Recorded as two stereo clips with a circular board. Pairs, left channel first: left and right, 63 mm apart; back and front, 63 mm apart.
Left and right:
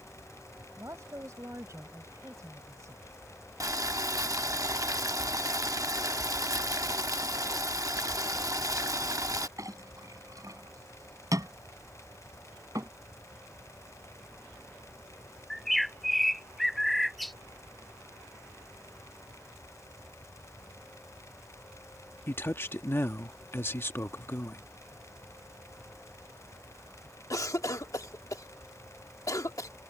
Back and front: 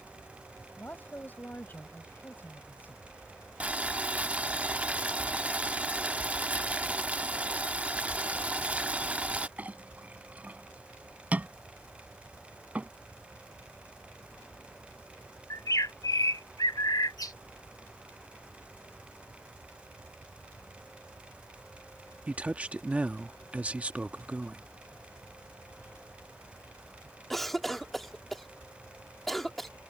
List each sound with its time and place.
0.8 s a woman speaking: 120° right
3.6 s boiling: 70° right
9.6 s a clink: 65° right
15.5 s a bird: straight behind
22.3 s a man speaking: 60° left
27.3 s a cough: 95° left